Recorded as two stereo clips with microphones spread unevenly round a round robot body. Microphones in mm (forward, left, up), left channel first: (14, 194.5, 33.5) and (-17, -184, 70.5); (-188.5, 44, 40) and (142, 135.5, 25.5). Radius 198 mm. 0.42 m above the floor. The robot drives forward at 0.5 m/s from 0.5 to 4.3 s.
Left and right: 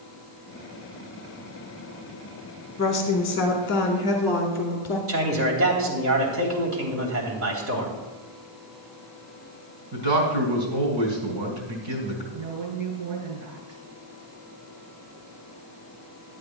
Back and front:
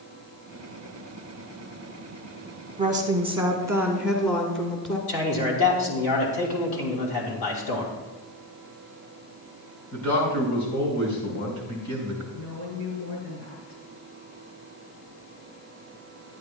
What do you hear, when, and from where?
2.8 s a woman speaking: 75° left, 1.5 m; by 5.0 s 125° left, 1.6 m
5.1 s a man speaking: 150° right, 3 m
9.9 s a man speaking: 115° right, 4.5 m
12.3 s a woman speaking: 110° right, 5.5 m